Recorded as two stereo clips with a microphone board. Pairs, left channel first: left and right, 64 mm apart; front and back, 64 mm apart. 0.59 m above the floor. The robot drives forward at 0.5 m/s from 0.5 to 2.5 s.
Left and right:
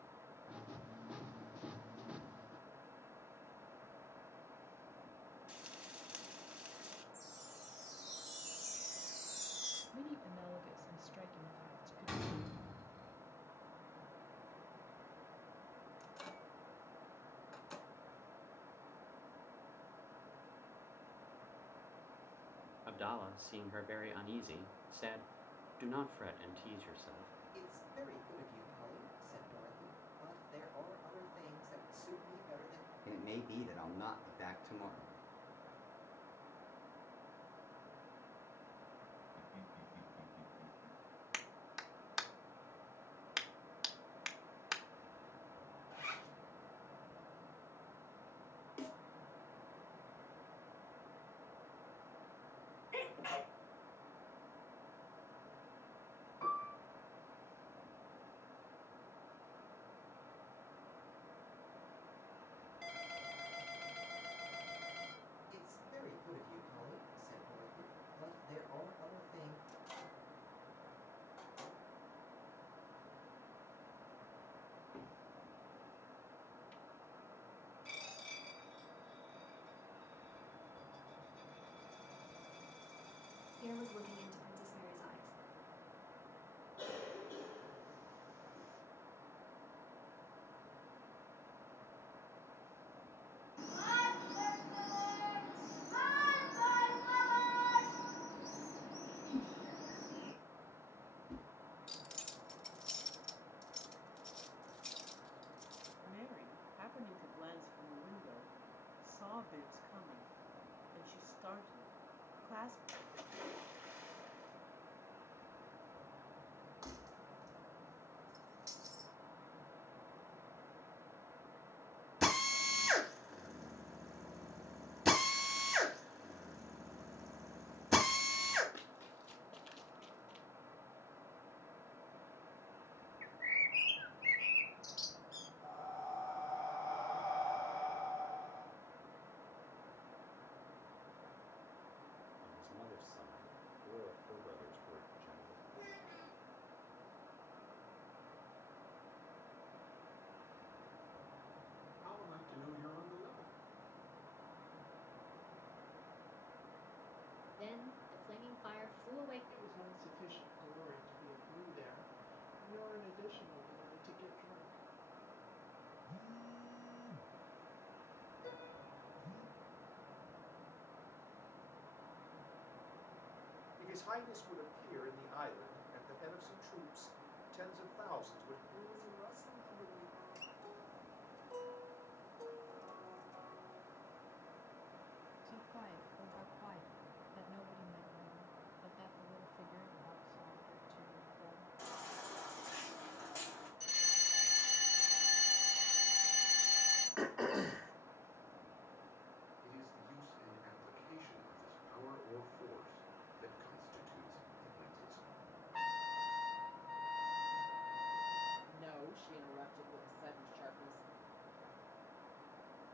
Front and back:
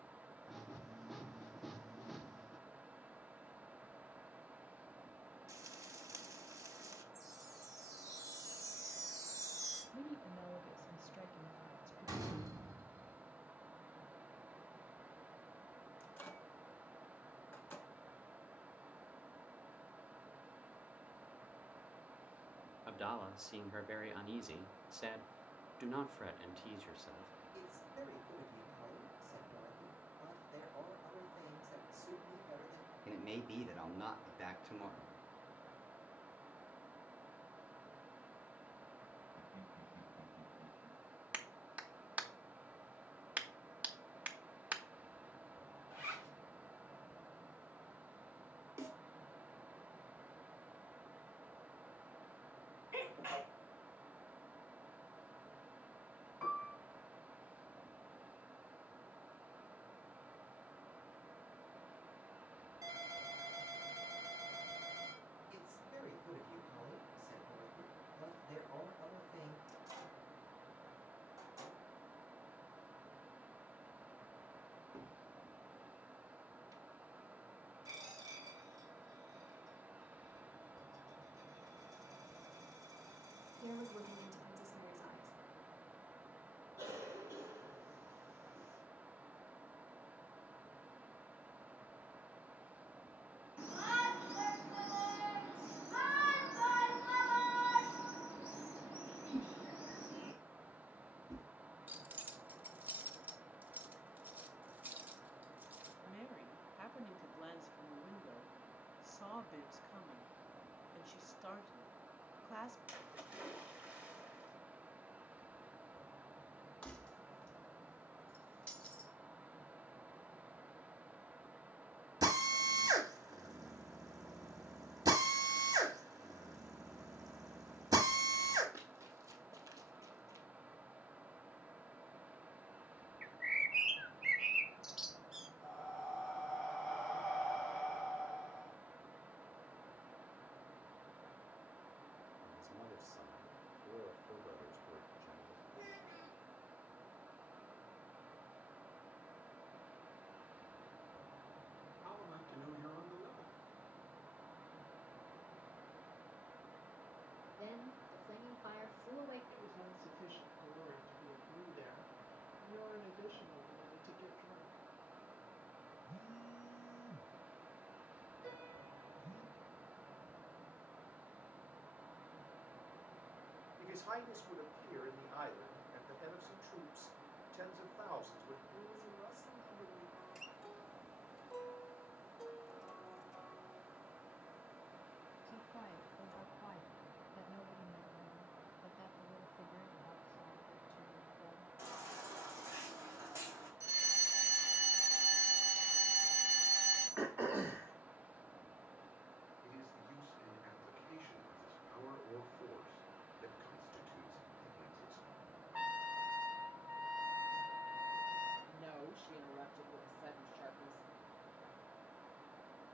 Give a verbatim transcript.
Many analogous and striking facts could be Abdallah, seeing her very uneasy, said, "Do not fret and tease yourself." "It's very good of you, Polly," said Dorothy, "but there are other things that would suit me better than—" "And it may be that I'll not be back tomorrow." "It's very good of you, Polly," said Dorothy, "but there are other things—" Pierre was looking into Princess Mary's eyes. Mary, happening to glance from a window, saw Bibbs coming, and she started, clasped On his mother's side, four of her brothers were generals. Mama. How am I to know you're on the level? Then the flaming fire flew away. It was not sufficient glory to be of me there, nor an additional glory to get drunk. If His Highness would appear in the island at the head of some troops, tens of thousands would... There was a rustling under the... So quiet, oh how quiet, that nobody might know, but that the little figure walked softer to and fro. It is the use and application of this power or force that constitutes hypnotism. No, she interrupted with a sudden sharpness.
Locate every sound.
5.5 s frying: 160° right, 0.7 m
7.1 s a chime: 175° right, 2 m
9.9 s a woman speaking: 5° right, 0.6 m
12.1 s a door slam: 170° left, 2.5 m
16.0 s a microwave: 20° left, 0.9 m
22.9 s a man speaking: 115° right, 0.7 m
27.5 s a man speaking: 165° left, 2 m
33.0 s a man speaking: 95° left, 0.9 m
39.4 s laughter: 155° left, 2.0 m
41.3 s a clap: 170° right, 0.9 m
45.9 s a zipper: 115° left, 6 m
48.8 s a snare drum: 140° left, 1.5 m
52.9 s a sneeze: 130° left, 2 m
56.4 s a piano: 85° left, 1.9 m
62.8 s a ringtone: 175° left, 3.5 m
65.5 s a man speaking: 110° left, 3 m
69.7 s a microwave: 170° left, 3 m
74.9 s a cupboard door: 155° left, 0.7 m
77.8 s a dropped coin: 170° left, 3 m
83.6 s a woman speaking: 155° left, 2 m
86.8 s a cough: 130° left, 4.5 m
93.6 s a shout: 110° left, 4.5 m
99.3 s a whoosh: 170° left, 2.5 m
101.9 s keys jangling: 155° left, 0.6 m
106.0 s a woman speaking: 90° right, 0.8 m
112.9 s a splash: 130° right, 1.4 m
116.8 s keys jangling: 70° right, 0.8 m
122.2 s a drill: 175° left, 1.7 m
128.7 s running footsteps: 140° left, 1.5 m; by 130.5 s 150° right, 1.0 m
133.2 s a bird: 100° left, 0.5 m
135.6 s breathing: 90° left, 4.5 m
142.4 s a man speaking: 160° right, 1.3 m
145.7 s a child speaking: 110° left, 3.5 m
152.0 s a man speaking: 120° left, 5 m
157.6 s a woman speaking: 175° left, 1.9 m
159.5 s a woman speaking: 125° left, 4 m
166.1 s a phone buzzing: 60° left, 0.9 m
168.4 s a piano: 95° left, 3 m
173.8 s a man speaking: 130° left, 1.7 m
178.7 s a woman speaking: 150° left, 4 m
180.2 s a guitar: 95° right, 0.7 m
185.4 s a woman speaking: 30° left, 0.9 m
191.8 s a baby crying: 135° left, 2.5 m
193.8 s a fire alarm: straight behind, 3 m
197.2 s throat clearing: 170° right, 1.4 m
199.6 s a man speaking: 110° left, 6 m
205.7 s a trumpet: 175° right, 1.1 m
208.7 s a woman speaking: 140° right, 0.7 m